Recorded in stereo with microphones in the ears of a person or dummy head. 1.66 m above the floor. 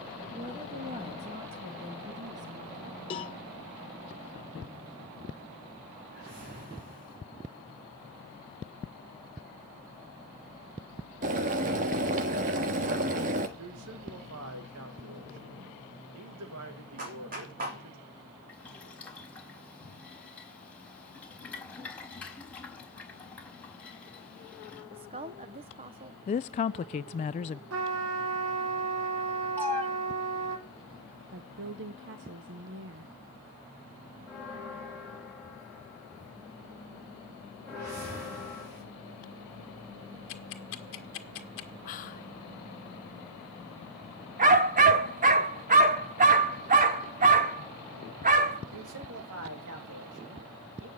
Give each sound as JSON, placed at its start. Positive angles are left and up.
{"t": 0.3, "sound": "a woman speaking", "side_deg": -30, "distance_m": 1.6}
{"t": 3.1, "sound": "a cowbell", "side_deg": 30, "distance_m": 0.7}
{"t": 6.1, "sound": "a whoosh", "side_deg": -40, "distance_m": 5.0}
{"t": 11.2, "sound": "boiling", "side_deg": -40, "distance_m": 1.6}
{"t": 13.6, "sound": "a man speaking", "side_deg": -75, "distance_m": 2.5}
{"t": 17.0, "sound": "a clap", "side_deg": -45, "distance_m": 3.5}
{"t": 18.5, "sound": "boiling", "side_deg": 5, "distance_m": 5.0}
{"t": 24.9, "sound": "a woman speaking", "side_deg": -30, "distance_m": 1.0}
{"t": 26.3, "sound": "a woman speaking", "side_deg": 35, "distance_m": 0.5}
{"t": 27.7, "sound": "a trumpet", "side_deg": -70, "distance_m": 2.5}
{"t": 29.6, "sound": "a cat meowing", "side_deg": 10, "distance_m": 1.5}
{"t": 31.3, "sound": "a woman speaking", "side_deg": -60, "distance_m": 0.9}
{"t": 34.3, "sound": "a bell", "side_deg": 5, "distance_m": 6.0}
{"t": 37.7, "sound": "a whoosh", "side_deg": -55, "distance_m": 3.0}
{"t": 40.3, "sound": "ticking", "side_deg": 70, "distance_m": 1.7}
{"t": 41.9, "sound": "whispering", "side_deg": 40, "distance_m": 1.3}
{"t": 44.4, "sound": "a dog barking", "side_deg": -40, "distance_m": 1.5}
{"t": 48.7, "sound": "a man speaking", "side_deg": -70, "distance_m": 4.0}